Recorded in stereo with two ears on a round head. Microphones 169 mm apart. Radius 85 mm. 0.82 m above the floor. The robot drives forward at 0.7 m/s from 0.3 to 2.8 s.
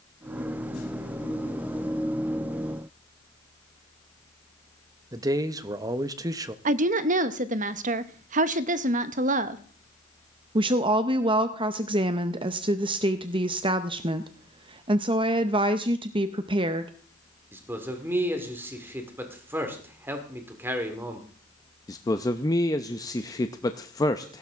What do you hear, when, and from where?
5.1 s a man speaking: 20° right (ahead or behind), 0.7 m
6.7 s a woman speaking: 45° right (ahead or behind), 0.8 m
10.6 s a woman speaking: 25° right (ahead or behind), 0.6 m
17.5 s a man speaking: 10° right (ahead or behind), 1.9 m
21.9 s a man speaking: 20° left (ahead or behind), 0.5 m